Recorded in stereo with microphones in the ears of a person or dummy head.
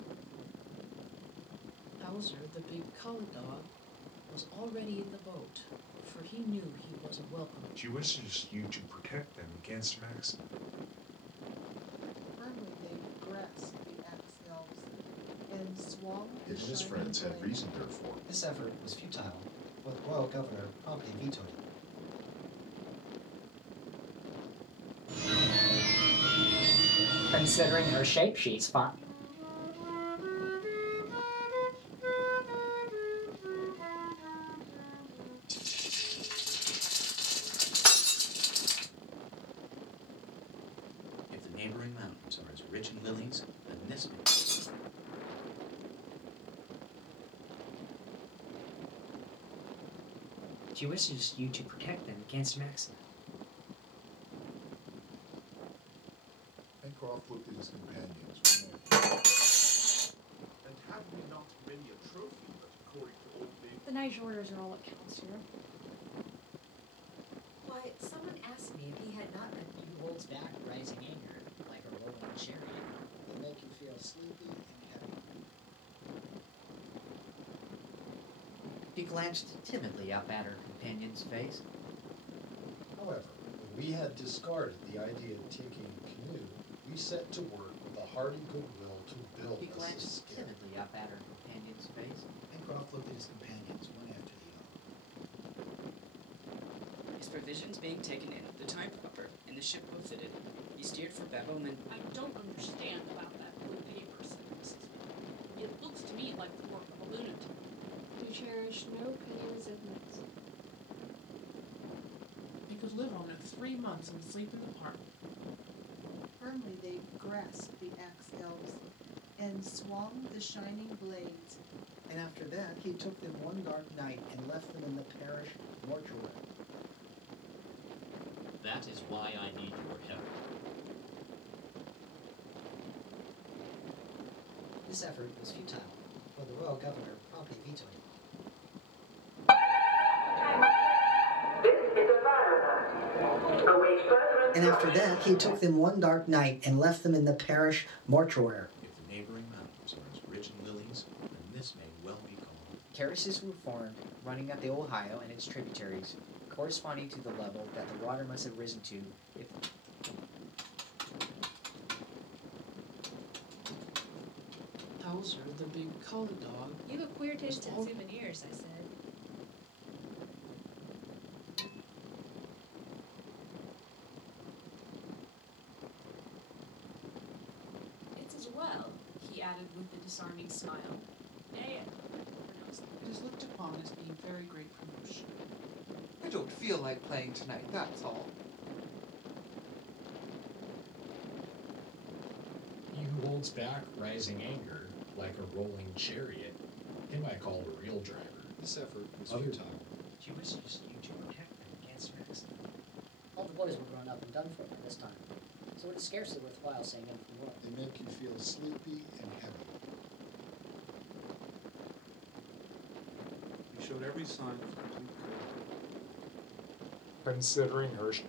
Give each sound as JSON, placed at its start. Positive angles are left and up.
{"t": 2.0, "sound": "a woman speaking", "side_deg": 10, "distance_m": 0.7}
{"t": 7.8, "sound": "a man speaking", "side_deg": 0, "distance_m": 0.8}
{"t": 12.4, "sound": "a woman speaking", "side_deg": 20, "distance_m": 0.6}
{"t": 16.5, "sound": "a man speaking", "side_deg": 65, "distance_m": 1.0}
{"t": 18.3, "sound": "a man speaking", "side_deg": 30, "distance_m": 1.2}
{"t": 25.1, "sound": "a phone ringing", "side_deg": -50, "distance_m": 0.6}
{"t": 27.3, "sound": "a man speaking", "side_deg": 15, "distance_m": 0.8}
{"t": 29.0, "sound": "a flute", "side_deg": -35, "distance_m": 0.9}
{"t": 35.5, "sound": "frying", "side_deg": 25, "distance_m": 1.0}
{"t": 37.9, "sound": "breaking glass", "side_deg": -5, "distance_m": 1.1}
{"t": 41.3, "sound": "a man speaking", "side_deg": 70, "distance_m": 0.9}
{"t": 44.3, "sound": "breaking glass", "side_deg": 0, "distance_m": 0.6}
{"t": 50.8, "sound": "a man speaking", "side_deg": 70, "distance_m": 1.2}
{"t": 56.8, "sound": "a man speaking", "side_deg": -20, "distance_m": 0.8}
{"t": 58.4, "sound": "a clunk", "side_deg": -75, "distance_m": 0.7}
{"t": 60.6, "sound": "a man speaking", "side_deg": -70, "distance_m": 0.9}
{"t": 63.9, "sound": "a woman speaking", "side_deg": 5, "distance_m": 0.5}
{"t": 67.7, "sound": "a woman speaking", "side_deg": 40, "distance_m": 1.2}
{"t": 69.8, "sound": "a man speaking", "side_deg": 50, "distance_m": 0.5}
{"t": 73.3, "sound": "a man speaking", "side_deg": 30, "distance_m": 0.9}
{"t": 79.0, "sound": "a man speaking", "side_deg": 35, "distance_m": 0.6}
{"t": 83.0, "sound": "a man speaking", "side_deg": 35, "distance_m": 1.3}
{"t": 89.6, "sound": "a man speaking", "side_deg": 30, "distance_m": 1.3}
{"t": 92.5, "sound": "a man speaking", "side_deg": 75, "distance_m": 1.2}
{"t": 97.2, "sound": "a man speaking", "side_deg": -45, "distance_m": 0.6}
{"t": 101.9, "sound": "a woman speaking", "side_deg": -35, "distance_m": 0.7}
{"t": 108.2, "sound": "a woman speaking", "side_deg": -15, "distance_m": 0.8}
{"t": 112.7, "sound": "a woman speaking", "side_deg": 60, "distance_m": 0.6}
{"t": 116.4, "sound": "a woman speaking", "side_deg": 60, "distance_m": 1.0}
{"t": 122.1, "sound": "a man speaking", "side_deg": 35, "distance_m": 0.6}
{"t": 128.6, "sound": "a man speaking", "side_deg": 80, "distance_m": 1.2}
{"t": 134.9, "sound": "a man speaking", "side_deg": 40, "distance_m": 1.1}
{"t": 139.5, "sound": "a fire alarm", "side_deg": 15, "distance_m": 0.7}
{"t": 144.5, "sound": "a man speaking", "side_deg": -55, "distance_m": 0.9}
{"t": 148.8, "sound": "a man speaking", "side_deg": 80, "distance_m": 1.1}
{"t": 152.9, "sound": "a man speaking", "side_deg": 10, "distance_m": 0.6}
{"t": 159.6, "sound": "typing on a keyboard", "side_deg": -30, "distance_m": 0.5}
{"t": 165.0, "sound": "a woman speaking", "side_deg": -70, "distance_m": 0.6}
{"t": 166.9, "sound": "a woman speaking", "side_deg": -60, "distance_m": 0.7}
{"t": 171.6, "sound": "dishes clattering", "side_deg": 70, "distance_m": 1.0}
{"t": 178.2, "sound": "a woman speaking", "side_deg": 75, "distance_m": 1.1}
{"t": 181.5, "sound": "a woman speaking", "side_deg": -75, "distance_m": 0.6}
{"t": 183.0, "sound": "a woman speaking", "side_deg": -25, "distance_m": 0.6}
{"t": 186.2, "sound": "a woman speaking", "side_deg": 15, "distance_m": 0.8}
{"t": 192.9, "sound": "a man speaking", "side_deg": 40, "distance_m": 1.3}
{"t": 198.6, "sound": "a man speaking", "side_deg": 35, "distance_m": 0.6}
{"t": 200.2, "sound": "a man speaking", "side_deg": 35, "distance_m": 1.4}
{"t": 203.4, "sound": "a man speaking", "side_deg": -55, "distance_m": 0.6}
{"t": 207.6, "sound": "a man speaking", "side_deg": 45, "distance_m": 0.9}
{"t": 213.7, "sound": "a man speaking", "side_deg": -80, "distance_m": 0.9}
{"t": 217.2, "sound": "a man speaking", "side_deg": 25, "distance_m": 0.6}